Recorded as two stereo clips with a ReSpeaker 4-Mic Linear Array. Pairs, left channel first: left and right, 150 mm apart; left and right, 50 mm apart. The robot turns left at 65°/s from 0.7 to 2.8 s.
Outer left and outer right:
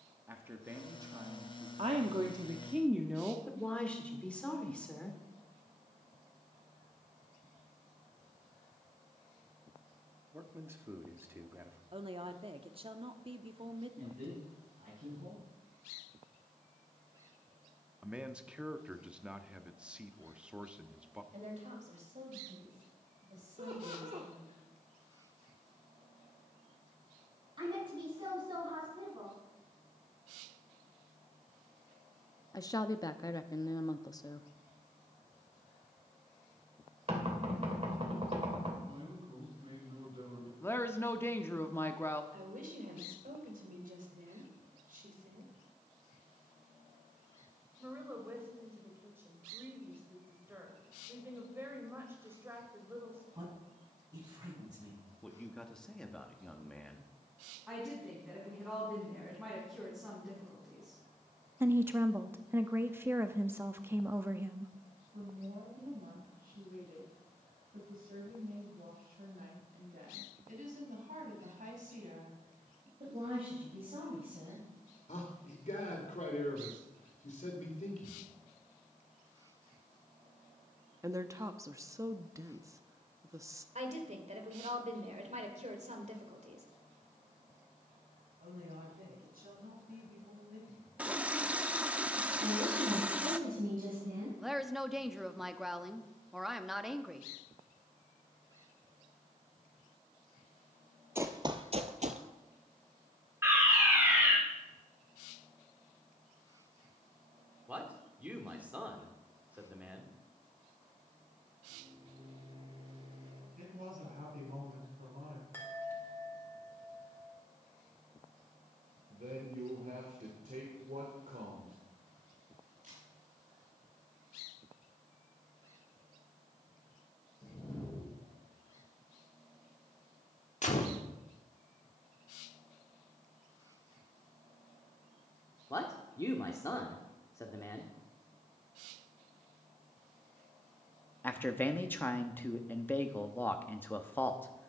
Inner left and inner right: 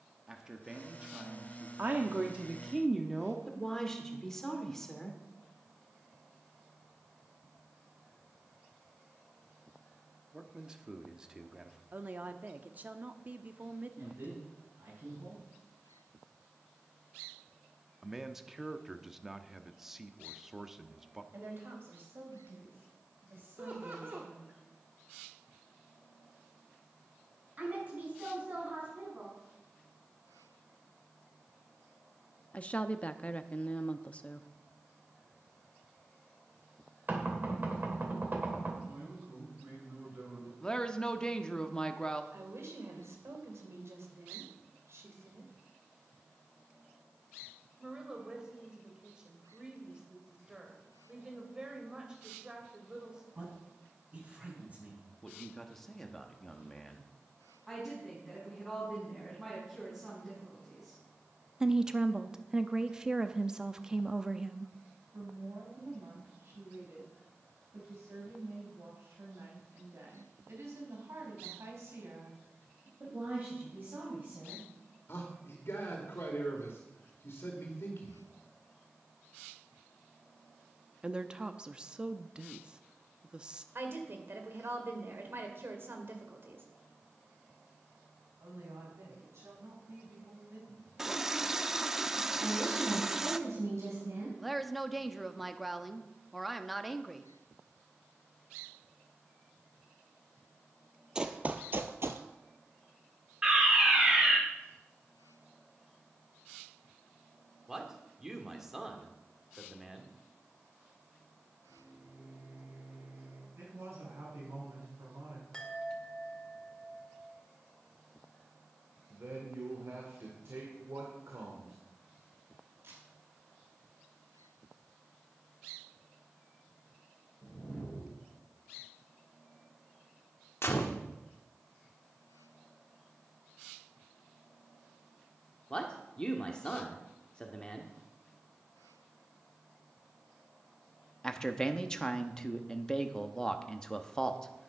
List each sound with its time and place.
0.3 s a man speaking: 25° right, 1.2 m; by 1.7 s 90° right, 1.2 m
1.8 s a woman speaking: 110° right, 0.8 m; by 3.4 s 175° right, 0.8 m
3.5 s a woman speaking: 10° left (ahead or behind), 1.9 m
10.3 s a man speaking: 15° right (ahead or behind), 1.1 m
11.9 s a woman speaking: 40° right (ahead or behind), 0.9 m
14.0 s a man speaking: 65° right (ahead or behind), 5.5 m
18.0 s a man speaking: 5° right (ahead or behind), 0.8 m
21.3 s a woman speaking: 60° right (ahead or behind), 4.5 m
23.6 s laughter: 45° right (ahead or behind), 1.2 m
27.6 s a woman speaking: 35° right (ahead or behind), 5.5 m
32.5 s a woman speaking: 25° left (ahead or behind), 0.5 m
37.1 s knocking: 45° right (ahead or behind), 2.5 m
38.8 s a man speaking: 40° right (ahead or behind), 8 m
40.6 s a woman speaking: 15° left (ahead or behind), 0.8 m
42.3 s a woman speaking: 70° right (ahead or behind), 2.5 m
47.8 s a woman speaking: 15° right (ahead or behind), 2.5 m
53.4 s a man speaking: 30° right (ahead or behind), 6 m
55.2 s a man speaking: 5° left (ahead or behind), 1.2 m
57.7 s a woman speaking: 5° right (ahead or behind), 4.5 m
61.6 s a woman speaking: 15° right (ahead or behind), 0.5 m
65.1 s a woman speaking: 80° right, 5 m
70.5 s a woman speaking: 65° right (ahead or behind), 3.5 m
73.0 s a woman speaking: 45° right (ahead or behind), 3 m
75.1 s a man speaking: 55° left (ahead or behind), 2.5 m
81.0 s a woman speaking: 20° right (ahead or behind), 0.7 m
83.8 s a woman speaking: 50° right (ahead or behind), 2 m
88.4 s a woman speaking: 80° right, 6 m
91.0 s a running tap: 10° right (ahead or behind), 0.6 m
92.4 s a woman speaking: 80° right, 4 m
94.4 s a woman speaking: centre (ahead or behind), 0.7 m
101.2 s running footsteps: 15° right (ahead or behind), 1.1 m; by 102.2 s 60° right (ahead or behind), 1.1 m
103.4 s a fire alarm: 20° right (ahead or behind), 3.5 m
107.7 s a man speaking: 10° right (ahead or behind), 1.9 m
111.7 s a microwave: 45° right (ahead or behind), 8 m
113.6 s a man speaking: 75° right (ahead or behind), 6 m
115.5 s a chime: 15° left (ahead or behind), 1.8 m
119.1 s a man speaking: 65° right (ahead or behind), 2 m
122.8 s a camera shutter: 70° right (ahead or behind), 6.5 m
127.4 s a whoosh: 20° left (ahead or behind), 2.5 m
130.6 s a gunshot: 55° left (ahead or behind), 1.2 m
135.7 s a man speaking: 20° left (ahead or behind), 1.1 m
141.2 s a man speaking: 15° left (ahead or behind), 0.8 m